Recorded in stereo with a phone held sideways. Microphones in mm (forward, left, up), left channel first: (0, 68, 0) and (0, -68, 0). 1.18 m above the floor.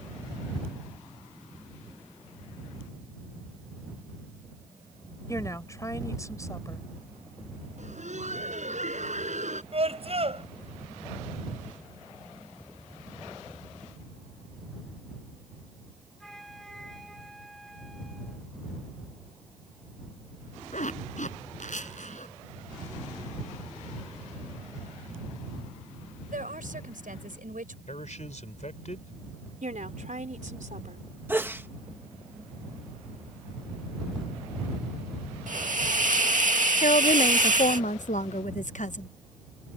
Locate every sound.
5.3 s a woman speaking: 25° left (ahead or behind)
7.8 s laughter: 60° right (ahead or behind)
9.7 s a scream: 50° right (ahead or behind)
16.2 s a flute: centre (ahead or behind)
20.7 s a zipper: 65° left (ahead or behind)
26.3 s a woman speaking: 80° right
27.9 s a man speaking: 60° left (ahead or behind)
29.6 s a woman speaking: 70° right (ahead or behind)
31.3 s a sneeze: 15° right (ahead or behind)
35.5 s a hiss: 70° right (ahead or behind)
36.8 s a woman speaking: 65° left (ahead or behind)